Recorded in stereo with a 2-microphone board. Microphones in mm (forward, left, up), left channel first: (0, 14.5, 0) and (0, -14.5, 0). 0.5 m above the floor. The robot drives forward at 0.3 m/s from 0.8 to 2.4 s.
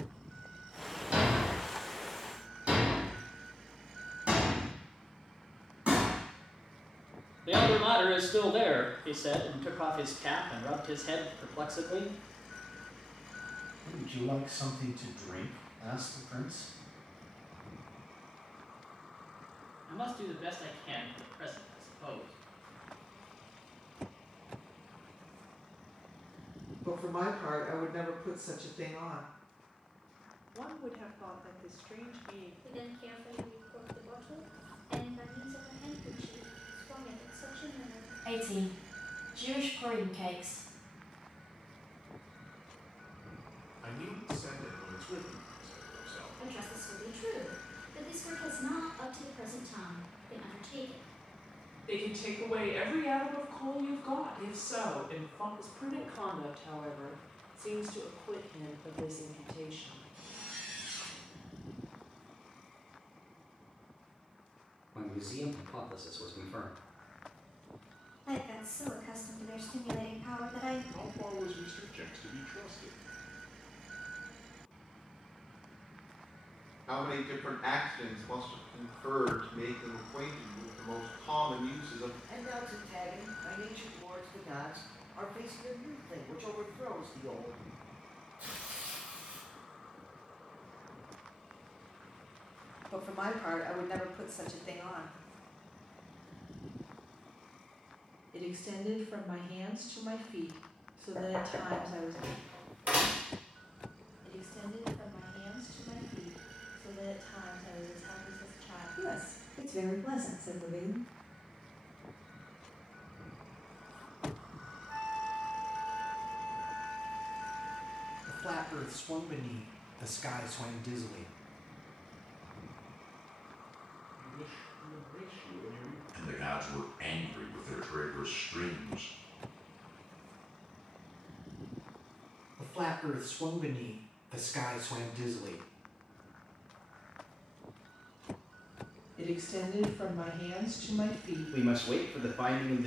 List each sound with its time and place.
1.1 s a thud: 55° right (ahead or behind), 1.1 m; by 7.9 s 40° right (ahead or behind), 1.4 m
7.5 s a man speaking: 20° right (ahead or behind), 0.7 m
13.8 s a man speaking: 50° right (ahead or behind), 1.8 m
19.9 s a man speaking: 10° right (ahead or behind), 1.5 m
26.8 s a woman speaking: 30° right (ahead or behind), 1.7 m
30.5 s a woman speaking: 25° right (ahead or behind), 0.9 m
32.6 s a woman speaking: 50° right (ahead or behind), 1.5 m
38.2 s a woman speaking: 45° right (ahead or behind), 2.5 m
43.8 s a man speaking: 15° right (ahead or behind), 1.3 m
46.4 s a woman speaking: 55° right (ahead or behind), 2 m
51.9 s a woman speaking: 40° left (ahead or behind), 2.5 m
55.6 s a woman speaking: 15° right (ahead or behind), 1.2 m
60.1 s a zipper: 70° right (ahead or behind), 1.9 m
65.0 s a man speaking: centre (ahead or behind), 1.3 m
68.3 s a woman speaking: 20° left (ahead or behind), 1.3 m
70.9 s a man speaking: 35° right (ahead or behind), 1.0 m
76.9 s a man speaking: 10° right (ahead or behind), 1.7 m
82.3 s a man speaking: 55° right (ahead or behind), 1.4 m
88.4 s tearing paper: 65° right (ahead or behind), 1.2 m
92.9 s a woman speaking: 20° left (ahead or behind), 0.7 m
98.3 s a woman speaking: 45° right (ahead or behind), 1.1 m
101.2 s knocking: 55° right (ahead or behind), 1.4 m
104.2 s a woman speaking: 20° left (ahead or behind), 1.3 m
109.0 s a woman speaking: 30° right (ahead or behind), 1.6 m
114.9 s a flute: 45° right (ahead or behind), 1.2 m
118.3 s a man speaking: centre (ahead or behind), 0.7 m
124.2 s a man speaking: 70° right (ahead or behind), 2.5 m
126.1 s a man speaking: 30° right (ahead or behind), 1.9 m
132.6 s a man speaking: 70° right (ahead or behind), 2.5 m
139.2 s a woman speaking: 15° left (ahead or behind), 0.9 m
141.5 s a man speaking: 20° right (ahead or behind), 0.8 m